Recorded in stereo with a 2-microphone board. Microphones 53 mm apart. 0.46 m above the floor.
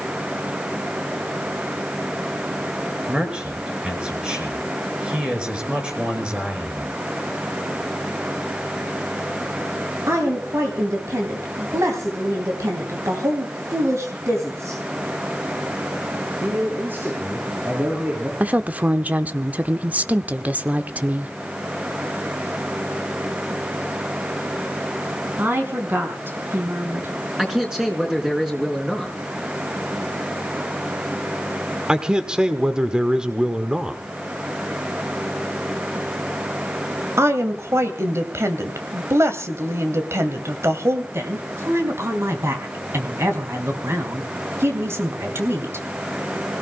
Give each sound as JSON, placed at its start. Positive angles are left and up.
{"t": 3.1, "sound": "a man speaking", "side_deg": -20, "distance_m": 5.5}
{"t": 10.1, "sound": "a woman speaking", "side_deg": -70, "distance_m": 3.5}
{"t": 16.4, "sound": "a man speaking", "side_deg": -35, "distance_m": 7.5}
{"t": 18.4, "sound": "a woman speaking", "side_deg": -30, "distance_m": 0.9}
{"t": 25.4, "sound": "a woman speaking", "side_deg": -45, "distance_m": 4.0}
{"t": 27.4, "sound": "a man speaking", "side_deg": -10, "distance_m": 5.0}
{"t": 31.9, "sound": "a man speaking", "side_deg": -15, "distance_m": 1.4}
{"t": 37.2, "sound": "a woman speaking", "side_deg": -60, "distance_m": 2.0}
{"t": 41.1, "sound": "a woman speaking", "side_deg": -55, "distance_m": 3.5}